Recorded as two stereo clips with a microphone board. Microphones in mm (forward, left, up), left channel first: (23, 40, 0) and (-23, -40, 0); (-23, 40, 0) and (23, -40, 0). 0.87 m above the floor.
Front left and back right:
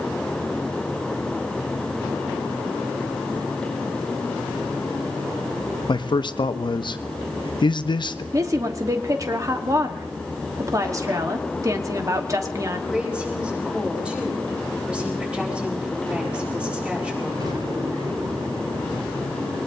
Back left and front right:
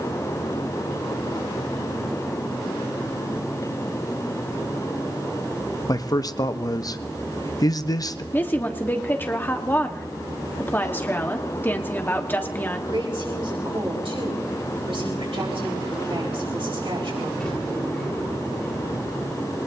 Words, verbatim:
My first thought was, is this... Missy wants a big pitcher of hot water, replied Estrella, dancing about just beyond. Rainy seasons are cold, too. Missy's projecting the banks of the Saskatchewan.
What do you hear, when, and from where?
5.9 s a man speaking: 80° left, 0.7 m
8.3 s a woman speaking: 170° right, 1.3 m
12.9 s a woman speaking: 40° right, 4.5 m
17.4 s a drawer: 160° right, 8 m